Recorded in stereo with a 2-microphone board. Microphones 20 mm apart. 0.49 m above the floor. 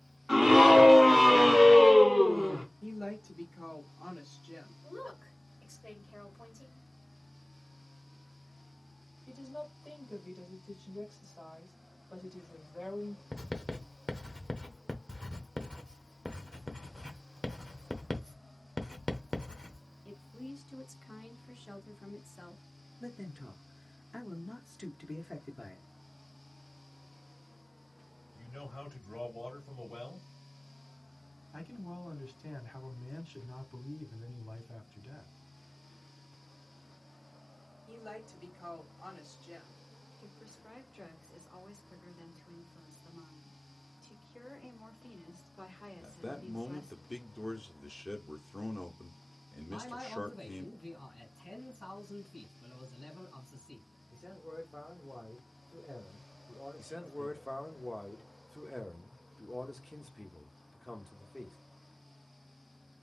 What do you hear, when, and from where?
0.3 s a scream: 15° right (ahead or behind), 1.2 m; by 2.6 s 30° right (ahead or behind), 1.5 m
2.8 s a woman speaking: 40° left (ahead or behind), 1.4 m
4.8 s a woman speaking: 10° left (ahead or behind), 2 m
9.3 s a woman speaking: 20° right (ahead or behind), 2.5 m
13.3 s writing: 40° left (ahead or behind), 0.8 m
20.1 s a woman speaking: 15° right (ahead or behind), 0.9 m
23.0 s a man speaking: 30° left (ahead or behind), 1.0 m
28.4 s a man speaking: 65° left (ahead or behind), 2.5 m
31.5 s a man speaking: 35° right (ahead or behind), 1.1 m
37.9 s a woman speaking: 10° right (ahead or behind), 2.5 m
40.2 s a woman speaking: 40° right (ahead or behind), 1.8 m
46.0 s a man speaking: centre (ahead or behind), 0.8 m
49.7 s a man speaking: 60° left (ahead or behind), 2.5 m
54.1 s a man speaking: 40° right (ahead or behind), 1.3 m
56.8 s a man speaking: 5° left (ahead or behind), 0.9 m